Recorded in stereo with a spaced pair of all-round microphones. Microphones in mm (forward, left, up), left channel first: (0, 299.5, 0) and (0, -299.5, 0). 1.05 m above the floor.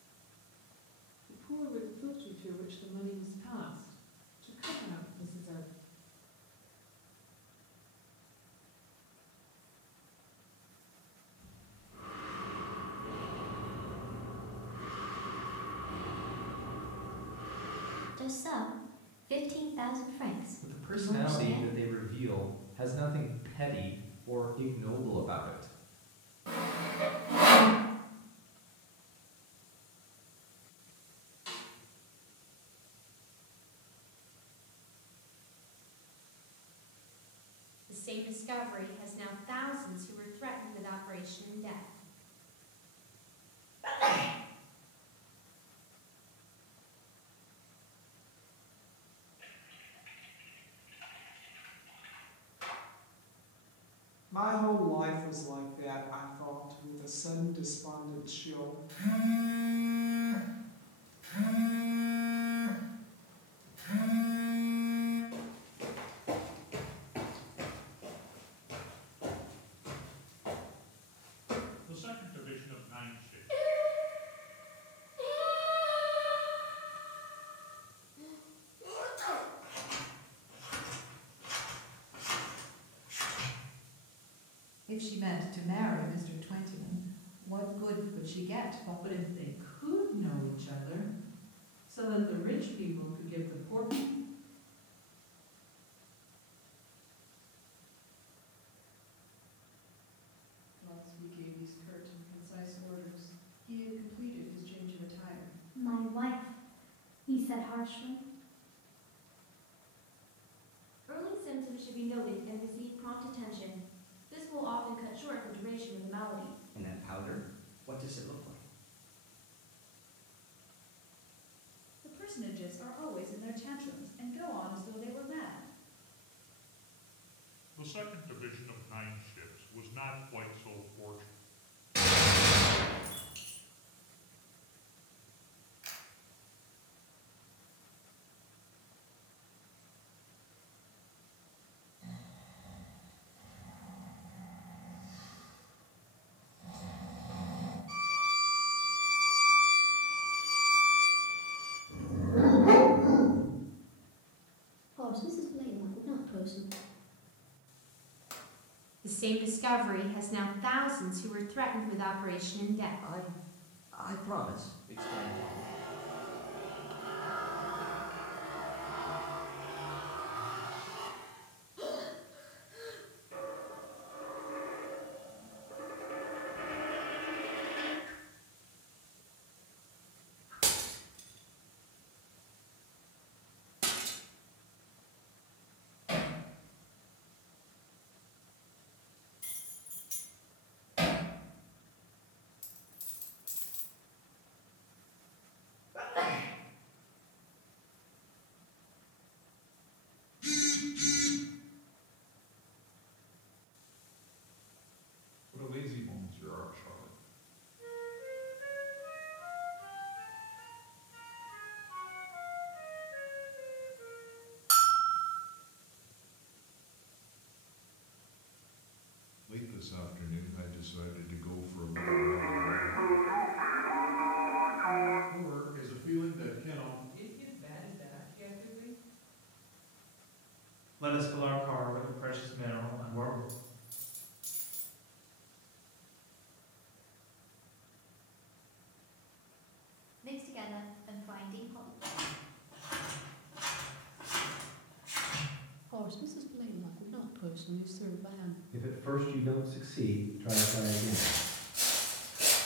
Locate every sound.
1.3 s a woman speaking: 25° right (ahead or behind), 1.2 m; by 5.6 s 70° left (ahead or behind), 1.7 m
4.6 s a snare drum: 35° left (ahead or behind), 2 m
11.4 s breathing: 65° left (ahead or behind), 1.5 m
18.2 s a woman speaking: 40° right (ahead or behind), 0.7 m
20.6 s a man speaking: 45° right (ahead or behind), 0.5 m
26.5 s sawing: 65° right (ahead or behind), 1.0 m
31.5 s a snare drum: 85° left, 1.6 m
37.9 s a woman speaking: 65° right (ahead or behind), 0.8 m
43.8 s a sneeze: 40° right (ahead or behind), 1.0 m
49.4 s typing on a keyboard: 25° left (ahead or behind), 1.7 m
54.3 s a woman speaking: 40° left (ahead or behind), 0.9 m
58.9 s a phone buzzing: 40° right (ahead or behind), 1.0 m
65.3 s footsteps: 30° right (ahead or behind), 1.3 m; by 71.7 s 35° left (ahead or behind), 2.5 m
71.9 s a man speaking: 55° right (ahead or behind), 1.6 m
73.5 s singing: 70° left (ahead or behind), 1.5 m
78.2 s a sneeze: 20° left (ahead or behind), 0.5 m
79.6 s scissors: 35° left (ahead or behind), 1.0 m
84.9 s a woman speaking: 40° right (ahead or behind), 0.8 m
89.0 s a woman speaking: 35° left (ahead or behind), 2.0 m
93.9 s a snare drum: centre (ahead or behind), 0.7 m
100.8 s a woman speaking: 30° right (ahead or behind), 2.0 m
105.8 s a woman speaking: 30° left (ahead or behind), 1.8 m
111.1 s a woman speaking: 20° right (ahead or behind), 1.1 m
116.7 s a man speaking: 30° right (ahead or behind), 1.7 m
122.0 s a woman speaking: 15° left (ahead or behind), 0.8 m
127.8 s a man speaking: 45° left (ahead or behind), 0.5 m
131.9 s a gunshot: 15° right (ahead or behind), 0.9 m
135.8 s a camera shutter: 50° right (ahead or behind), 0.5 m
142.0 s snoring: 75° right (ahead or behind), 1.2 m
147.9 s a violin: 60° right (ahead or behind), 1.0 m
151.9 s a dog barking: 70° left (ahead or behind), 2 m
155.0 s a woman speaking: 10° left (ahead or behind), 1.8 m
156.7 s a drawer: 60° left (ahead or behind), 0.8 m
159.0 s a woman speaking: 25° right (ahead or behind), 0.5 m
163.0 s a man speaking: 5° left (ahead or behind), 0.6 m
165.0 s a zipper: 35° right (ahead or behind), 0.6 m
171.8 s breathing: centre (ahead or behind), 0.6 m
173.3 s a dropped coin: 15° right (ahead or behind), 1.3 m
178.1 s a whoosh: 75° left (ahead or behind), 1.5 m
180.6 s breaking glass: 60° right (ahead or behind), 0.6 m
186.1 s hammering: 60° left (ahead or behind), 1.9 m
189.4 s keys jangling: 75° left (ahead or behind), 2.0 m
191.0 s hammering: 65° right (ahead or behind), 1.2 m
192.6 s a dropped coin: 35° left (ahead or behind), 0.5 m
195.9 s a sneeze: 5° right (ahead or behind), 0.8 m
200.4 s a phone buzzing: 55° left (ahead or behind), 1.3 m
205.5 s a man speaking: 60° right (ahead or behind), 1.2 m
207.8 s a flute: 25° right (ahead or behind), 0.8 m
214.7 s a bell: 75° right (ahead or behind), 0.6 m
219.5 s a man speaking: 35° left (ahead or behind), 0.6 m
222.0 s singing: 50° right (ahead or behind), 0.6 m
225.3 s a man speaking: 35° right (ahead or behind), 1.2 m
227.1 s a man speaking: 75° left (ahead or behind), 2 m
231.0 s a man speaking: 30° right (ahead or behind), 1.0 m
233.5 s a dropped coin: 55° right (ahead or behind), 1.1 m
240.2 s a woman speaking: 5° right (ahead or behind), 0.9 m
242.0 s scissors: 5° right (ahead or behind), 1.3 m
245.9 s a woman speaking: 60° right (ahead or behind), 0.5 m
248.7 s a man speaking: 65° right (ahead or behind), 1.4 m
250.5 s footsteps: 15° right (ahead or behind), 1.2 m; by 252.7 s 25° right (ahead or behind), 1.3 m